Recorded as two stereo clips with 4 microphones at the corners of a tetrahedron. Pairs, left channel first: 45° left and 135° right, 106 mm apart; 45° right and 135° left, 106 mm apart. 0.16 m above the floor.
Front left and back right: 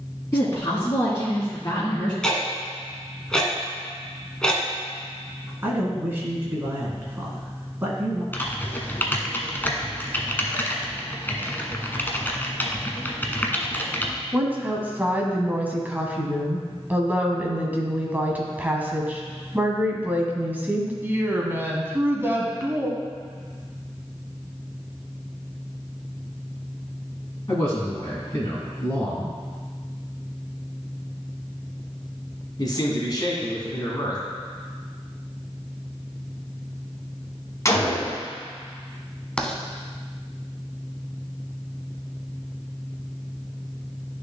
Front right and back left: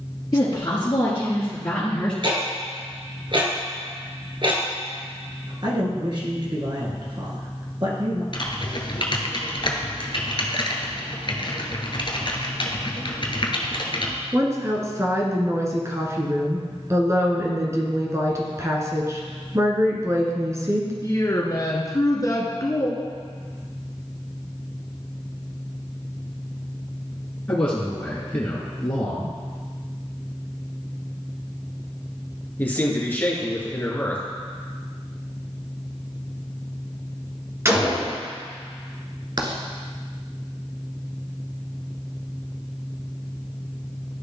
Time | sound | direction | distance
0.3 | a woman speaking | 5° right | 2.5 m
2.2 | ticking | 125° left | 1.8 m
5.6 | a man speaking | 160° left | 1.8 m
8.3 | typing on a keyboard | 25° right | 1.0 m
14.3 | a woman speaking | 165° left | 1.2 m
21.0 | a woman speaking | 75° right | 1.3 m
27.5 | a man speaking | 20° left | 2 m
32.6 | a man speaking | 20° left | 1.9 m
37.6 | a gunshot | 90° left | 2.0 m
39.4 | writing | 125° left | 1.1 m